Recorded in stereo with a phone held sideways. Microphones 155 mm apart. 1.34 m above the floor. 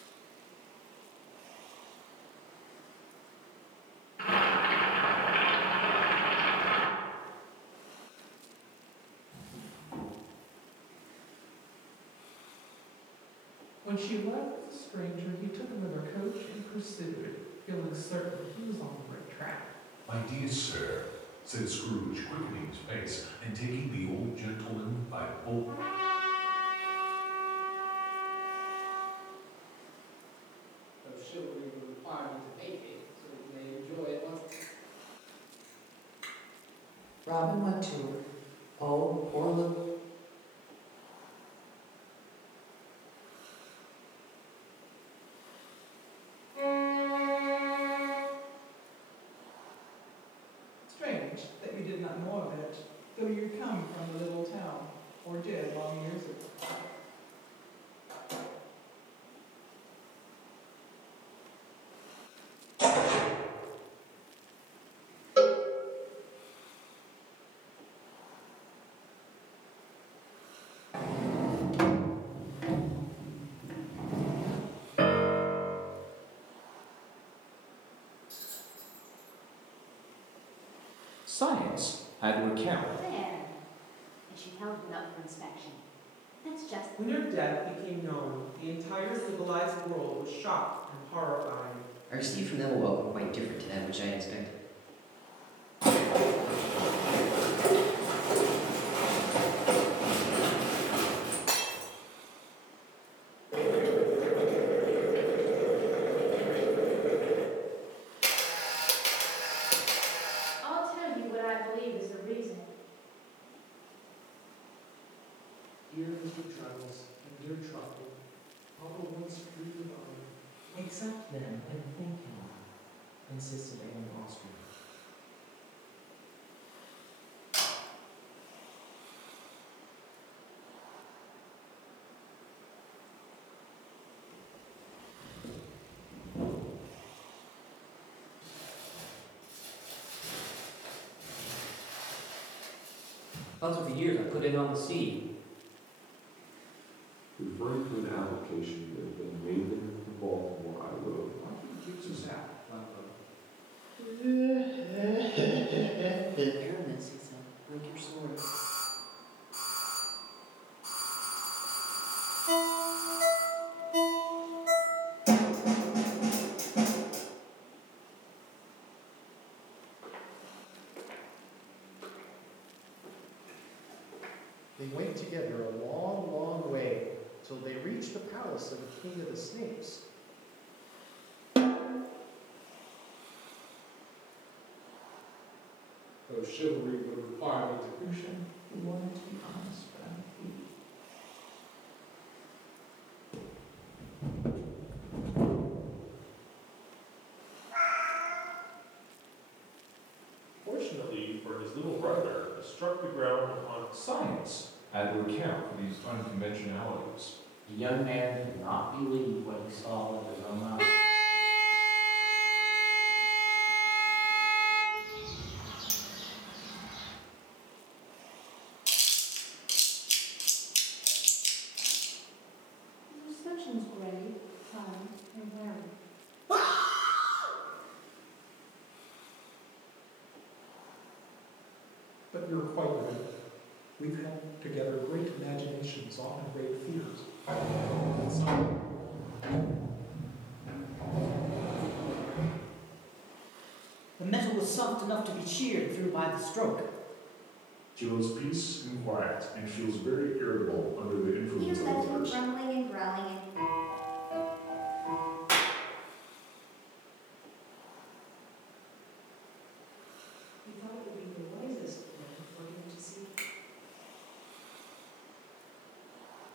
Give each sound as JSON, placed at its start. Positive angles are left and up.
{"t": 4.2, "sound": "boiling", "side_deg": 70, "distance_m": 0.6}
{"t": 9.3, "sound": "a drawer", "side_deg": 20, "distance_m": 1.6}
{"t": 13.8, "sound": "a woman speaking", "side_deg": 75, "distance_m": 1.1}
{"t": 20.1, "sound": "a man speaking", "side_deg": 35, "distance_m": 1.9}
{"t": 25.7, "sound": "a trumpet", "side_deg": -20, "distance_m": 1.1}
{"t": 31.0, "sound": "a man speaking", "side_deg": 25, "distance_m": 1.9}
{"t": 34.5, "sound": "chewing", "side_deg": -30, "distance_m": 1.2}
{"t": 37.3, "sound": "a woman speaking", "side_deg": 75, "distance_m": 1.0}
{"t": 46.5, "sound": "a violin", "side_deg": 35, "distance_m": 1.7}
{"t": 50.9, "sound": "a woman speaking", "side_deg": 75, "distance_m": 1.0}
{"t": 56.4, "sound": "a microwave", "side_deg": -45, "distance_m": 0.8}
{"t": 62.8, "sound": "tearing paper", "side_deg": 30, "distance_m": 1.3}
{"t": 65.4, "sound": "a cowbell", "side_deg": -20, "distance_m": 1.3}
{"t": 70.9, "sound": "a sliding door", "side_deg": 0, "distance_m": 0.6}
{"t": 75.0, "sound": "a piano", "side_deg": 70, "distance_m": 0.8}
{"t": 78.3, "sound": "a bell", "side_deg": 10, "distance_m": 1.7}
{"t": 81.3, "sound": "a man speaking", "side_deg": -30, "distance_m": 0.5}
{"t": 83.0, "sound": "a woman speaking", "side_deg": 20, "distance_m": 0.6}
{"t": 87.0, "sound": "a woman speaking", "side_deg": -15, "distance_m": 1.9}
{"t": 92.1, "sound": "a man speaking", "side_deg": 5, "distance_m": 0.9}
{"t": 95.8, "sound": "a rattle", "side_deg": 30, "distance_m": 1.5}
{"t": 101.5, "sound": "breaking glass", "side_deg": 40, "distance_m": 1.9}
{"t": 103.5, "sound": "boiling", "side_deg": 20, "distance_m": 1.0}
{"t": 108.2, "sound": "a camera shutter", "side_deg": 45, "distance_m": 0.6}
{"t": 110.6, "sound": "a woman speaking", "side_deg": 10, "distance_m": 1.5}
{"t": 115.9, "sound": "a man speaking", "side_deg": 15, "distance_m": 1.5}
{"t": 120.8, "sound": "a woman speaking", "side_deg": 80, "distance_m": 1.1}
{"t": 127.5, "sound": "a camera shutter", "side_deg": 50, "distance_m": 1.3}
{"t": 134.3, "sound": "breathing", "side_deg": 45, "distance_m": 0.8}
{"t": 138.4, "sound": "crumpling", "side_deg": 40, "distance_m": 1.5}
{"t": 143.6, "sound": "a man speaking", "side_deg": 30, "distance_m": 1.0}
{"t": 147.4, "sound": "a man speaking", "side_deg": 25, "distance_m": 0.6}
{"t": 151.3, "sound": "a man speaking", "side_deg": 75, "distance_m": 0.9}
{"t": 154.0, "sound": "laughter", "side_deg": -40, "distance_m": 0.7}
{"t": 156.6, "sound": "a woman speaking", "side_deg": -65, "distance_m": 0.6}
{"t": 158.4, "sound": "a doorbell", "side_deg": 40, "distance_m": 1.8}
{"t": 162.5, "sound": "a ringtone", "side_deg": -55, "distance_m": 0.7}
{"t": 165.3, "sound": "a snare drum", "side_deg": 50, "distance_m": 1.7}
{"t": 170.0, "sound": "footsteps", "side_deg": -15, "distance_m": 1.4}
{"t": 174.8, "sound": "a man speaking", "side_deg": 25, "distance_m": 0.6}
{"t": 181.6, "sound": "a snare drum", "side_deg": -35, "distance_m": 0.6}
{"t": 186.3, "sound": "a man speaking", "side_deg": -50, "distance_m": 0.9}
{"t": 188.0, "sound": "a woman speaking", "side_deg": 5, "distance_m": 1.5}
{"t": 193.3, "sound": "breathing", "side_deg": 10, "distance_m": 0.6}
{"t": 197.7, "sound": "a cat meowing", "side_deg": -15, "distance_m": 0.6}
{"t": 200.7, "sound": "a man speaking", "side_deg": -40, "distance_m": 0.9}
{"t": 203.9, "sound": "a man speaking", "side_deg": 45, "distance_m": 2.0}
{"t": 207.7, "sound": "a man speaking", "side_deg": 10, "distance_m": 1.8}
{"t": 210.8, "sound": "a violin", "side_deg": 25, "distance_m": 1.1}
{"t": 214.9, "sound": "a bird", "side_deg": 0, "distance_m": 1.7}
{"t": 218.9, "sound": "chewing", "side_deg": 50, "distance_m": 0.5}
{"t": 223.1, "sound": "a woman speaking", "side_deg": 50, "distance_m": 1.4}
{"t": 226.5, "sound": "a scream", "side_deg": 10, "distance_m": 1.5}
{"t": 232.3, "sound": "a man speaking", "side_deg": 80, "distance_m": 0.8}
{"t": 237.5, "sound": "a sliding door", "side_deg": 40, "distance_m": 2.0}
{"t": 244.2, "sound": "a man speaking", "side_deg": 50, "distance_m": 0.7}
{"t": 248.0, "sound": "a man speaking", "side_deg": 30, "distance_m": 1.7}
{"t": 251.6, "sound": "a woman speaking", "side_deg": 0, "distance_m": 1.3}
{"t": 253.6, "sound": "a piano", "side_deg": -65, "distance_m": 0.6}
{"t": 255.5, "sound": "a clap", "side_deg": 15, "distance_m": 1.2}
{"t": 260.6, "sound": "a woman speaking", "side_deg": 40, "distance_m": 1.7}
{"t": 263.4, "sound": "a finger snap", "side_deg": -15, "distance_m": 0.7}